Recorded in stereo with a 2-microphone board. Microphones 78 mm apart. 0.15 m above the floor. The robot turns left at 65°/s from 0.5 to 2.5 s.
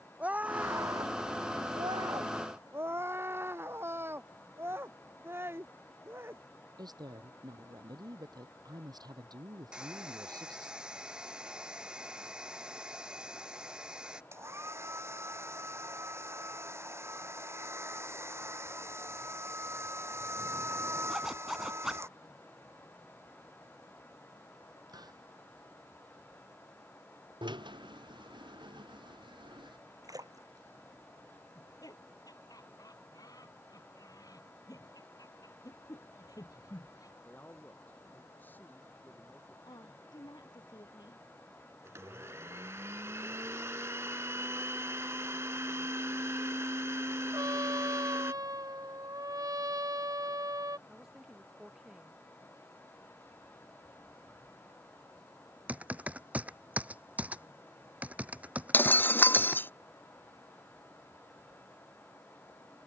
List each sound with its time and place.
0.2 s a scream: 20° right; by 6.4 s 150° right
6.8 s a woman speaking: 60° right (ahead or behind)
9.7 s a hair dryer: 10° right (ahead or behind)
14.3 s a hair dryer: 35° right (ahead or behind)
21.1 s a zipper: 5° right (ahead or behind)
24.9 s a hiss: 60° right (ahead or behind)
27.4 s a drill: 85° right
30.0 s a splash: 50° right (ahead or behind)
31.6 s laughter: 50° left (ahead or behind)
37.2 s a man speaking: 25° left (ahead or behind)
39.7 s a woman speaking: 65° left (ahead or behind)
41.9 s a blender: 35° right (ahead or behind)
47.3 s a trumpet: 50° right (ahead or behind)
50.9 s a woman speaking: 5° right (ahead or behind)
55.7 s typing on a keyboard: 20° right (ahead or behind)
58.7 s breaking glass: 25° left (ahead or behind)